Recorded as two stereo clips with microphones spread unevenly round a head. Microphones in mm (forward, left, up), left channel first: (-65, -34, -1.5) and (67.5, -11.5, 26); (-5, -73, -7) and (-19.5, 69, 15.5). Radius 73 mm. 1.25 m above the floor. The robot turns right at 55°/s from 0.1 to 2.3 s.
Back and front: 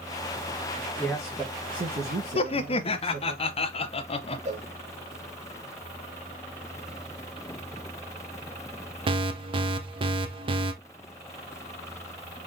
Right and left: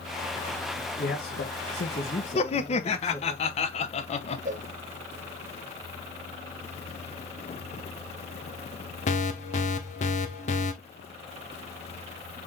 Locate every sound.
1.0 s a man speaking: 90° right, 1.2 m; by 3.4 s 20° right, 1.2 m
2.4 s laughter: 125° right, 0.9 m
4.5 s a cowbell: 55° left, 0.6 m
9.1 s an alarm: 40° right, 0.9 m